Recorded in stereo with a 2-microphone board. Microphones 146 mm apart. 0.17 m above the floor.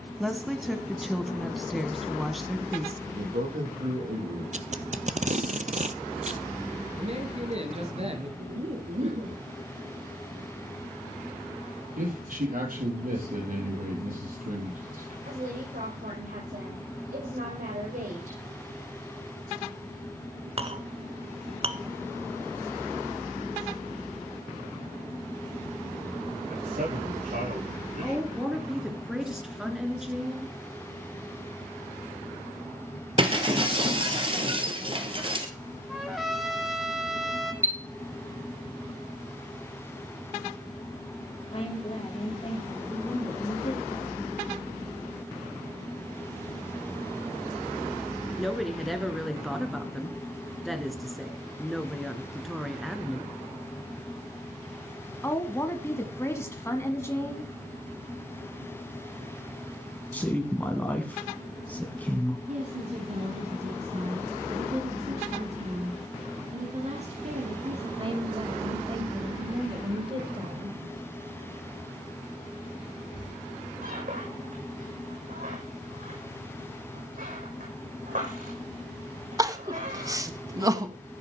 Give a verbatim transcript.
Leslie took the children upstairs to wash their faces. A man came in just then. If she actually missed it in any way, Missus String. As Lady Throckmorton had said, it's not a matter of age. That's suddenly child. Oh, won't it be the greatest fun, Emma Jane? I'm glad and thankful to remember and did that. Nobody had ever really thought about them. That is to say, nobody on Plutoria Avenue. Oh, won't it be the greatest fun, Emma Jane? Saved my life, said King. Yes, Mister Bennett, it was such entertainment. And at the last fair, the priest I am glad and thankful to remember when you did die. No.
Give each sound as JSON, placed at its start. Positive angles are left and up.
{"t": 0.2, "sound": "a woman speaking", "side_deg": 0, "distance_m": 1.1}
{"t": 3.1, "sound": "a man speaking", "side_deg": -70, "distance_m": 6.5}
{"t": 4.5, "sound": "tape being pulled", "side_deg": -55, "distance_m": 0.9}
{"t": 7.0, "sound": "a man speaking", "side_deg": -45, "distance_m": 3.0}
{"t": 8.4, "sound": "laughter", "side_deg": -55, "distance_m": 1.7}
{"t": 12.0, "sound": "a man speaking", "side_deg": -70, "distance_m": 5.0}
{"t": 15.2, "sound": "a woman speaking", "side_deg": -70, "distance_m": 5.5}
{"t": 20.6, "sound": "a clink", "side_deg": -40, "distance_m": 1.0}
{"t": 26.5, "sound": "a man speaking", "side_deg": -75, "distance_m": 10.0}
{"t": 28.0, "sound": "a woman speaking", "side_deg": -5, "distance_m": 2.5}
{"t": 33.2, "sound": "breaking glass", "side_deg": -35, "distance_m": 1.7}
{"t": 35.9, "sound": "a trumpet", "side_deg": 0, "distance_m": 2.5}
{"t": 37.6, "sound": "a chime", "side_deg": -60, "distance_m": 2.0}
{"t": 41.5, "sound": "a woman speaking", "side_deg": 45, "distance_m": 3.5}
{"t": 48.4, "sound": "a woman speaking", "side_deg": 0, "distance_m": 1.8}
{"t": 55.2, "sound": "a woman speaking", "side_deg": 20, "distance_m": 1.2}
{"t": 60.1, "sound": "a woman speaking", "side_deg": 10, "distance_m": 1.4}
{"t": 62.5, "sound": "a woman speaking", "side_deg": -50, "distance_m": 2.5}
{"t": 68.0, "sound": "a woman speaking", "side_deg": -40, "distance_m": 4.0}
{"t": 73.1, "sound": "a squeak", "side_deg": -65, "distance_m": 7.5}
{"t": 79.4, "sound": "crying", "side_deg": -25, "distance_m": 0.8}